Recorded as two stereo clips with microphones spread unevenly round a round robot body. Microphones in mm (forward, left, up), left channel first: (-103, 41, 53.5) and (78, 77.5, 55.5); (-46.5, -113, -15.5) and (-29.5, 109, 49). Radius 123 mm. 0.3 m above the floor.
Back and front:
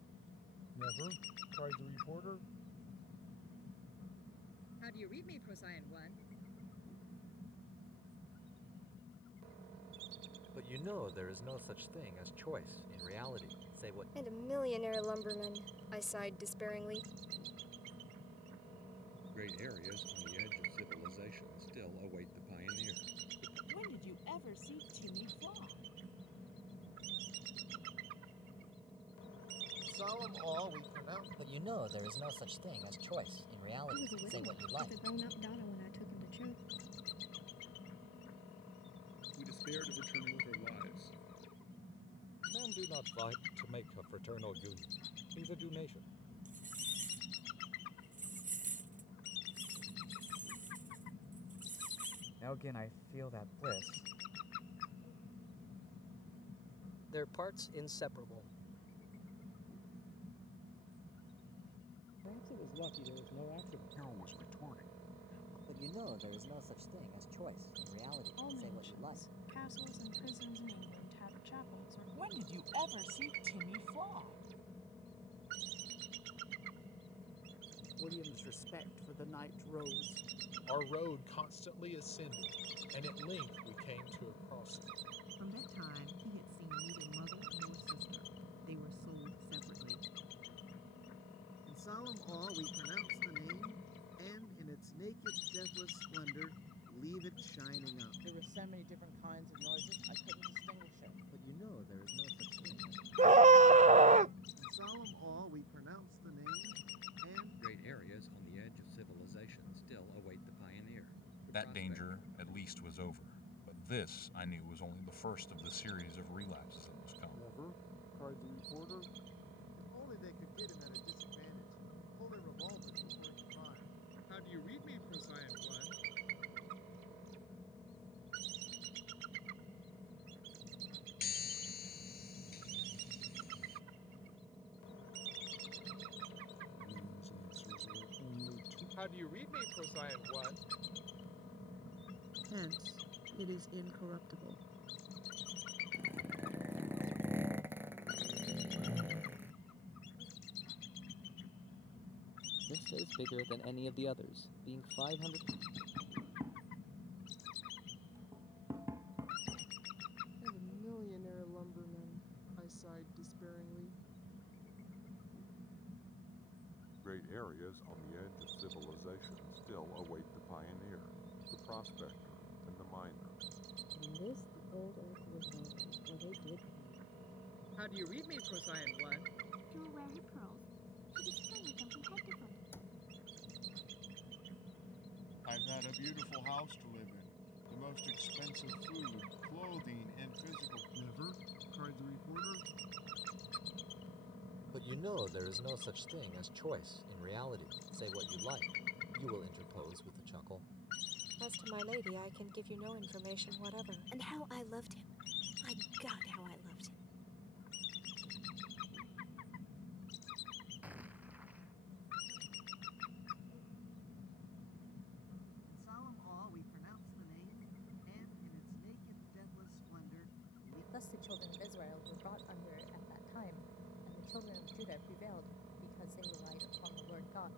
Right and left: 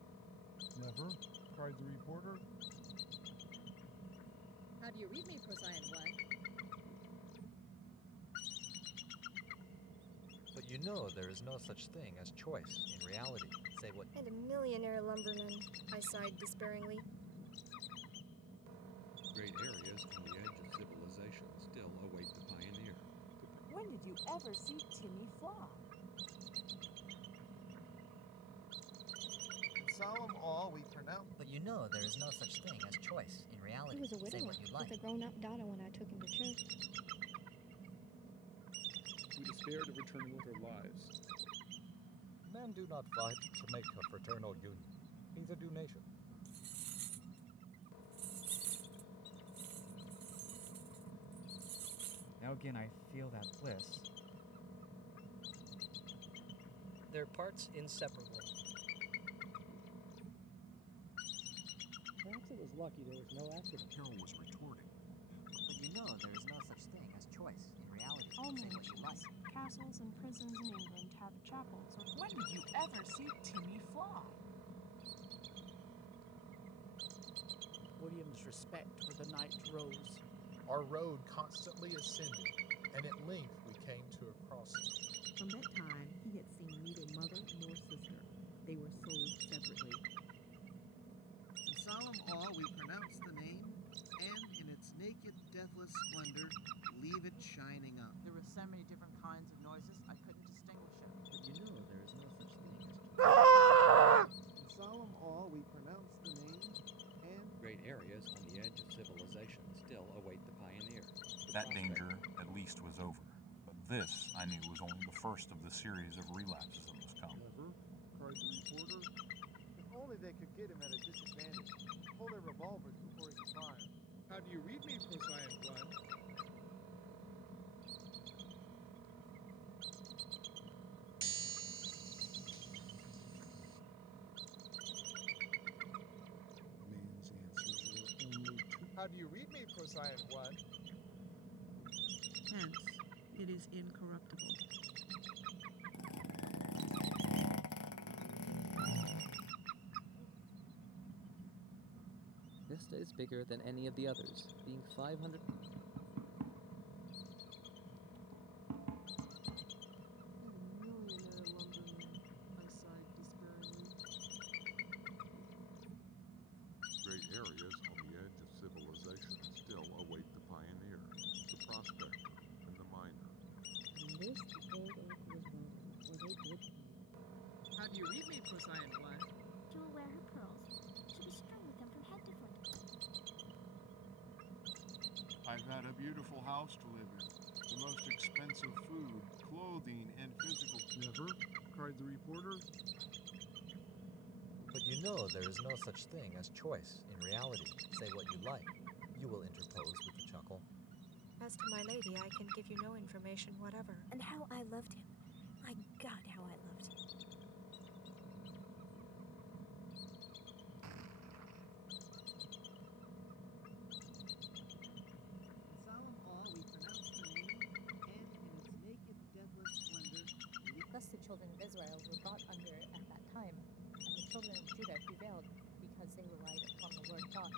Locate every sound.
0.8 s a man speaking: 125° right
4.8 s a woman speaking: 160° left
10.6 s a man speaking: 60° right
14.2 s a woman speaking: 100° left
19.4 s a man speaking: 50° left
23.7 s a woman speaking: 175° right
29.8 s a man speaking: 45° right
31.4 s a man speaking: 65° left
33.9 s a woman speaking: 175° left
39.4 s a man speaking: 160° left
42.5 s a man speaking: 170° left
46.5 s cutlery clinking: 60° left
52.4 s a man speaking: 100° right
57.1 s a man speaking: 140° left
62.2 s a man speaking: 150° left
64.0 s a man speaking: 85° right
65.7 s a man speaking: 70° left
68.4 s a woman speaking: 165° right
72.2 s a woman speaking: 65° left
78.0 s a woman speaking: 125° right
80.7 s a man speaking: 170° left
85.4 s a woman speaking: 20° right
91.7 s a man speaking: 95° right
98.2 s a woman speaking: 60° left
101.3 s a man speaking: 120° left
103.2 s a scream: 50° left
104.6 s a man speaking: 20° left
107.6 s a man speaking: straight behind
111.5 s a man speaking: 175° left
117.3 s a man speaking: 115° left
119.8 s a man speaking: straight behind
124.3 s a woman speaking: 175° right
131.2 s a chime: 155° left
136.8 s a man speaking: 135° left
139.0 s a woman speaking: 95° right
142.5 s a woman speaking: 80° left
145.9 s a zipper: 70° right
152.7 s a man speaking: 135° left
155.5 s tapping: 85° left
160.4 s a woman speaking: 100° left
167.0 s a man speaking: 115° left
173.9 s a woman speaking: 125° left
177.8 s a woman speaking: 95° left
179.7 s a woman speaking: 70° right
182.7 s a cupboard door: 115° left
185.4 s a man speaking: 150° left
190.9 s a man speaking: 175° right
194.7 s a man speaking: 10° right
201.4 s a woman speaking: 60° left
204.1 s a woman speaking: 80° right
210.8 s an explosion: 95° left
215.7 s a man speaking: 140° right
220.9 s a woman speaking: 145° left